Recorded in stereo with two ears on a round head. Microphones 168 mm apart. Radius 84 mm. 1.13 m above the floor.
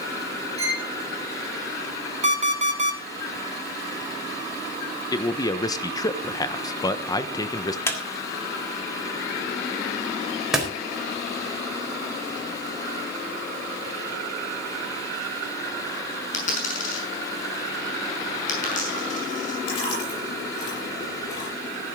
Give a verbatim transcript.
It will be a risky trip, perhaps, but I've taken risks.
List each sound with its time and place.
0.6 s a violin: 20° left (ahead or behind), 6.5 m
2.2 s an alarm clock: 40° right (ahead or behind), 2.5 m
5.1 s a man speaking: 20° left (ahead or behind), 1.1 m
7.9 s a squeak: 15° left (ahead or behind), 1.9 m
10.5 s a door slam: 5° right (ahead or behind), 4 m
16.3 s a dropped coin: 40° left (ahead or behind), 6 m
19.7 s chewing: 30° left (ahead or behind), 10 m